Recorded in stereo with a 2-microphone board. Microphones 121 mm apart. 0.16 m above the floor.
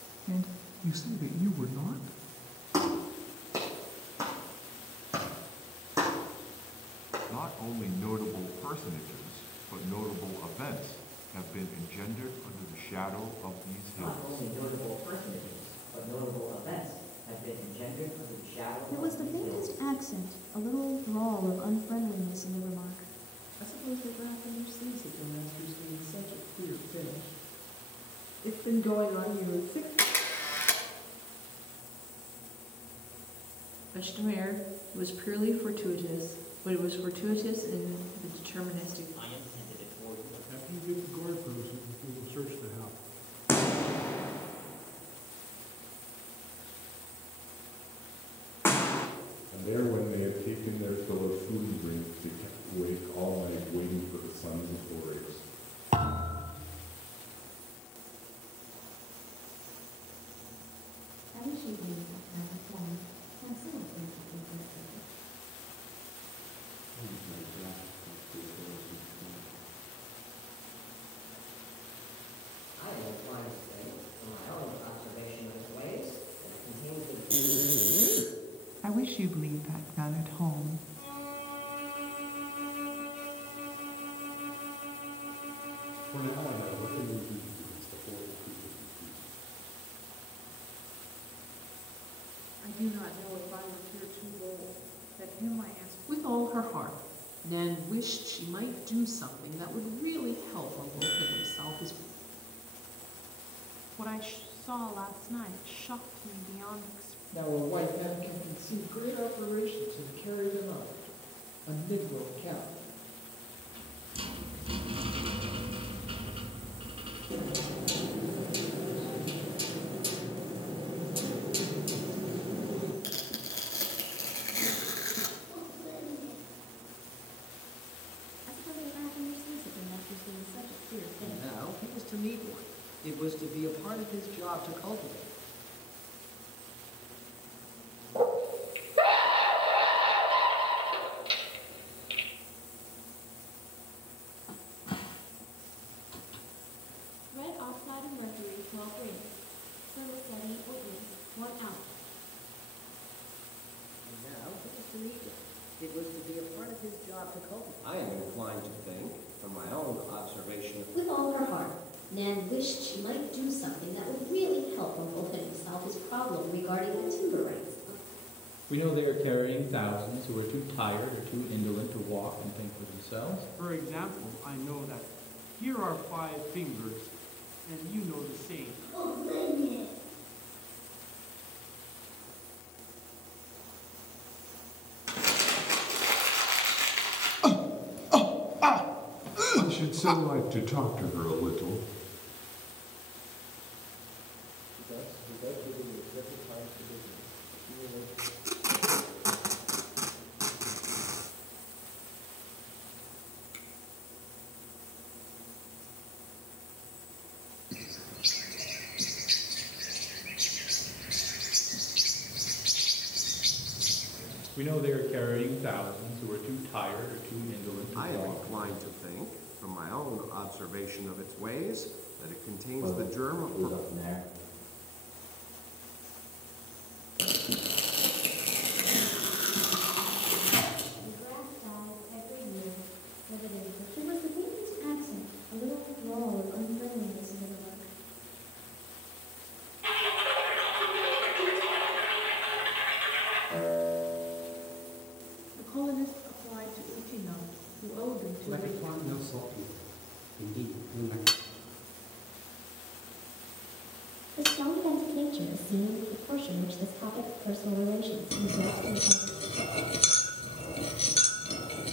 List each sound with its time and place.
0.3 s a woman speaking: 30° right (ahead or behind), 1.4 m
2.7 s a clap: 25° right (ahead or behind), 5.5 m
7.3 s a man speaking: 10° left (ahead or behind), 1.1 m
13.9 s a man speaking: 25° left (ahead or behind), 6.5 m
18.9 s a woman speaking: 25° left (ahead or behind), 1.1 m
23.6 s a woman speaking: 35° left (ahead or behind), 2.5 m
28.4 s a woman speaking: 45° left (ahead or behind), 1.8 m
30.0 s a camera shutter: 20° left (ahead or behind), 2 m
33.9 s a woman speaking: 15° right (ahead or behind), 2 m
39.1 s a man speaking: 70° left (ahead or behind), 4 m
40.5 s a man speaking: 20° right (ahead or behind), 1.8 m
43.5 s a pop: 20° left (ahead or behind), 1.6 m
49.5 s a man speaking: 60° left (ahead or behind), 3 m
55.9 s a thud: 85° right, 3 m
61.3 s a woman speaking: 30° right (ahead or behind), 4.5 m
67.0 s a man speaking: 5° left (ahead or behind), 3.5 m
72.8 s a man speaking: 70° left (ahead or behind), 5 m
77.3 s a zipper: 50° right (ahead or behind), 1.1 m
78.8 s a woman speaking: 15° right (ahead or behind), 1.0 m
81.0 s a violin: 65° left (ahead or behind), 6.5 m
86.1 s a man speaking: 50° left (ahead or behind), 3 m
92.6 s a woman speaking: 20° right (ahead or behind), 2.5 m
96.1 s a woman speaking: 30° right (ahead or behind), 1.9 m
101.0 s a chime: 50° left (ahead or behind), 0.7 m
104.0 s a woman speaking: 5° left (ahead or behind), 1.1 m
107.3 s a woman speaking: 60° left (ahead or behind), 3.5 m
113.6 s a rattle: 50° right (ahead or behind), 0.8 m
117.3 s knocking: 45° right (ahead or behind), 3 m
123.0 s tearing paper: 25° left (ahead or behind), 2.5 m
125.4 s a woman speaking: 10° left (ahead or behind), 3.5 m
128.5 s a woman speaking: 15° right (ahead or behind), 1.9 m
131.2 s a man speaking: centre (ahead or behind), 1.7 m
138.2 s a scream: 45° right (ahead or behind), 2.5 m
144.5 s a cupboard door: 45° left (ahead or behind), 0.6 m
147.3 s a woman speaking: 50° left (ahead or behind), 1.9 m
154.1 s a man speaking: 20° left (ahead or behind), 2 m
157.8 s a man speaking: 60° right (ahead or behind), 3.5 m
160.9 s a woman speaking: 55° left (ahead or behind), 5.5 m
166.9 s a piano: 40° left (ahead or behind), 3.5 m
168.7 s a man speaking: 50° left (ahead or behind), 2 m
173.6 s a man speaking: 5° left (ahead or behind), 1.4 m
178.8 s a woman speaking: centre (ahead or behind), 5 m
185.1 s crumpling: 25° right (ahead or behind), 2.5 m
187.4 s a shout: centre (ahead or behind), 1.1 m
189.6 s a man speaking: centre (ahead or behind), 1.7 m
194.8 s a man speaking: 60° right (ahead or behind), 5.5 m
198.2 s tape being pulled: 25° right (ahead or behind), 0.7 m
203.5 s a finger snap: 50° right (ahead or behind), 2.5 m
207.7 s a bird: 10° right (ahead or behind), 2.5 m
214.6 s a man speaking: 5° right (ahead or behind), 3.5 m
217.9 s a man speaking: 25° right (ahead or behind), 1.3 m
222.8 s a man speaking: 35° right (ahead or behind), 6.5 m
227.2 s tearing paper: 50° left (ahead or behind), 2.5 m
231.0 s a woman speaking: 65° left (ahead or behind), 6 m
234.0 s a woman speaking: 15° right (ahead or behind), 4 m
239.8 s typing on a keyboard: 15° right (ahead or behind), 5.5 m
243.5 s a guitar: centre (ahead or behind), 4.5 m
245.6 s a woman speaking: 15° left (ahead or behind), 3 m
248.5 s a man speaking: 40° right (ahead or behind), 2.5 m
251.3 s hammering: 5° left (ahead or behind), 0.6 m
254.4 s a woman speaking: 60° right (ahead or behind), 5 m
258.3 s cutlery clinking: 55° left (ahead or behind), 1.3 m